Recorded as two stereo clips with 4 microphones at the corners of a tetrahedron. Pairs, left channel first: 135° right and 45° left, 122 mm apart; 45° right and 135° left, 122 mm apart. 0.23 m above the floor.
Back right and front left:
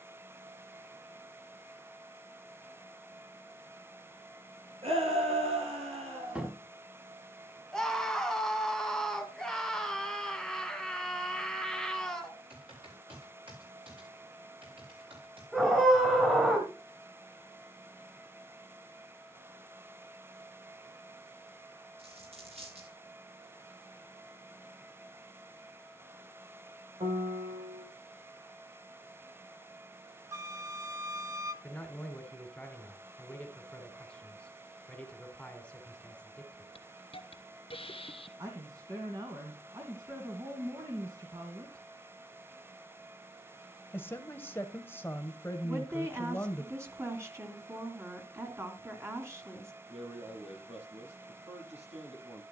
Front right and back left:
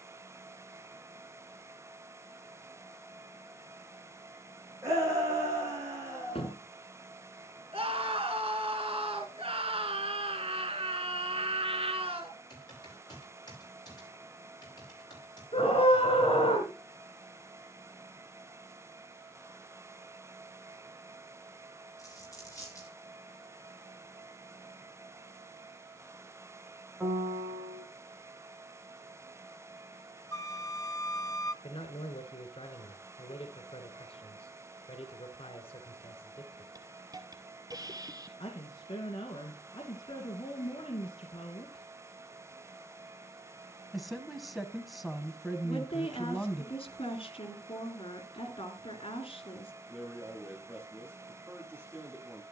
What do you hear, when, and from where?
4.8 s a shout: 70° left, 9.5 m
6.3 s a cupboard door: 35° right, 1.2 m
7.7 s a scream: 140° left, 1.8 m
12.5 s typing on a keyboard: 5° left, 8.5 m
15.5 s a scream: 40° right, 2.5 m
22.0 s a dropped coin: 15° left, 6 m
27.0 s a piano: 60° left, 6 m
30.3 s a flute: straight ahead, 0.5 m
31.6 s a man speaking: 55° right, 1.8 m
36.8 s a hiss: 170° right, 1.0 m
38.4 s a woman speaking: 10° right, 2 m
43.9 s a woman speaking: 135° right, 1.2 m
45.6 s a woman speaking: 20° right, 3 m
49.9 s a man speaking: 65° left, 9.5 m